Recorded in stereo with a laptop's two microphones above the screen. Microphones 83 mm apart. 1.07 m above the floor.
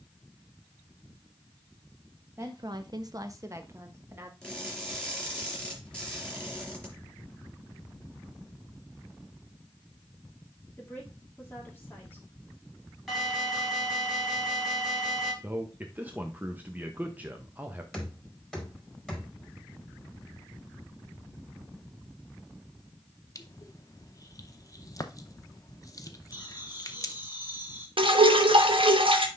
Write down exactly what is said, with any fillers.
Wenn kwijtingslijsten wegkant vanaf The brick was out of sight. So, if this one proves to be a good gem, I'll have to...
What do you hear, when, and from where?
2.4 s a woman speaking: 30° right (ahead or behind), 0.6 m; by 4.3 s 25° right (ahead or behind), 2.0 m
4.4 s crushing: 10° left (ahead or behind), 4 m
10.8 s a woman speaking: 25° left (ahead or behind), 3 m
13.1 s an alarm: centre (ahead or behind), 4.5 m
15.4 s a man speaking: 20° right (ahead or behind), 0.8 m
17.9 s knocking: 10° left (ahead or behind), 5 m
23.4 s crushing: 40° left (ahead or behind), 0.6 m
26.3 s laughter: 20° right (ahead or behind), 0.7 m
28.0 s dripping: 80° right, 0.9 m